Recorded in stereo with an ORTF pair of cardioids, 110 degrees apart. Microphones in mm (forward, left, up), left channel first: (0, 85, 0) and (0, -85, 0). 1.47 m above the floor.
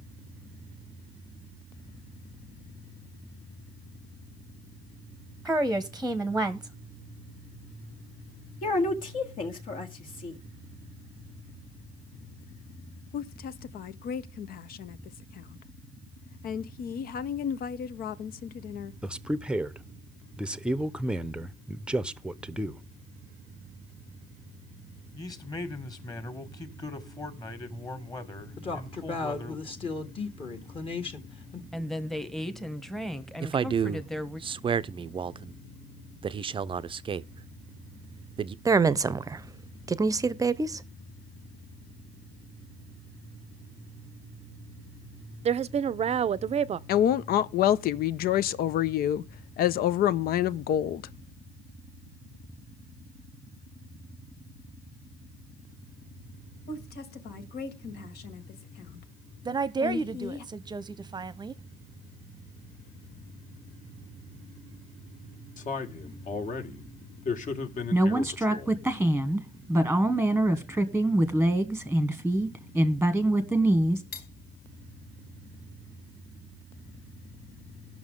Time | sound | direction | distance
5.5 | a woman speaking | 5° right | 1.0 m
8.6 | a woman speaking | 55° left | 1.7 m
13.1 | a woman speaking | 60° left | 0.9 m
19.0 | a man speaking | 5° right | 0.7 m
25.1 | a man speaking | 20° left | 1.9 m
28.6 | a woman speaking | 30° left | 1.6 m
31.7 | a woman speaking | straight ahead | 1.1 m
33.4 | a man speaking | 30° right | 0.6 m
38.6 | a woman speaking | 20° right | 0.7 m
45.5 | a woman speaking | 40° right | 0.6 m
46.9 | a woman speaking | 65° left | 0.7 m
56.7 | a woman speaking | 70° left | 2 m
59.5 | a woman speaking | 25° right | 0.8 m
65.6 | a man speaking | 50° left | 1.8 m
67.9 | a woman speaking | 5° right | 1.2 m
74.1 | cutlery clinking | 65° left | 2 m